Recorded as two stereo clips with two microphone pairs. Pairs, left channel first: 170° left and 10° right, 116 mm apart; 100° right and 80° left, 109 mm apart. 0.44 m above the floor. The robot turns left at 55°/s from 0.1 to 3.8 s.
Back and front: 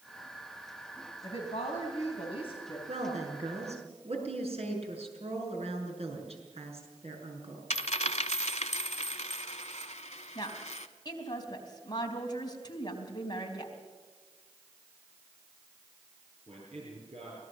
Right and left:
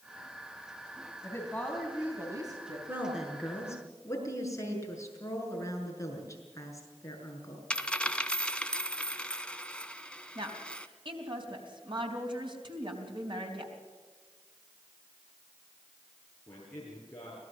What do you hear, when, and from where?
1.2 s a woman speaking: 155° right, 2.5 m; by 2.8 s 120° left, 2.5 m
2.9 s a woman speaking: 15° left, 6.5 m; by 7.6 s 35° right, 6.5 m
7.7 s a dropped coin: 175° right, 0.8 m
10.3 s a woman speaking: 120° left, 3.5 m
16.5 s a man speaking: 35° right, 6 m